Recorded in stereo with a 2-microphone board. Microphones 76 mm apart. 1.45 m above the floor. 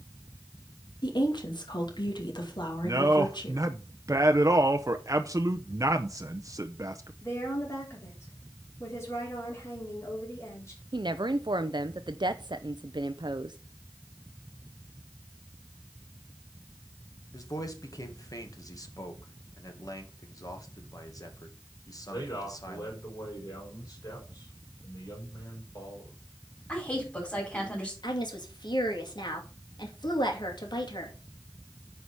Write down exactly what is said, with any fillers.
The ancients called beauty the flower no, of virtue. No, not bad at all for absolute nonsense, said Bascom. There on the back of it, with his right arm hanging over the edge. He never informed them that the death sentence had been imposed. His voice became faint as he spoke, and at length, exhausted by his effort, he sunk into silence. Led the way down the steps, and the young man followed. I hate books I can't understand. Agnes was furious now, and flew at her to bite her.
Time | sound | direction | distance
1.0 | a woman speaking | 70° left (ahead or behind) | 2.5 m
2.8 | a man speaking | 40° right (ahead or behind) | 0.6 m
7.2 | a woman speaking | 35° left (ahead or behind) | 3.5 m
10.9 | a woman speaking | 75° right (ahead or behind) | 0.6 m
17.3 | a man speaking | 50° left (ahead or behind) | 1.9 m
22.0 | a man speaking | 50° left (ahead or behind) | 5 m
26.7 | a woman speaking | 15° left (ahead or behind) | 4 m
28.0 | a woman speaking | 65° left (ahead or behind) | 2.5 m